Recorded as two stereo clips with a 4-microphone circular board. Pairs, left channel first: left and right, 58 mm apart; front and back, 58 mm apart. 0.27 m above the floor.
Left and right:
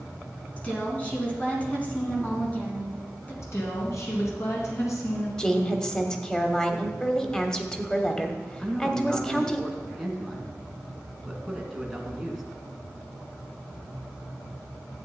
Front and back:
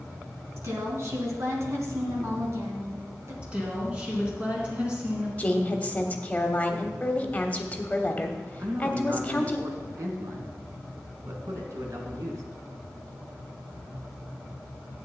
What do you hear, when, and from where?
0.6 s a woman speaking: 150° left, 3 m
3.4 s a woman speaking: 110° left, 3 m
5.4 s a woman speaking: 30° left, 1.0 m
8.6 s a man speaking: 175° left, 2.5 m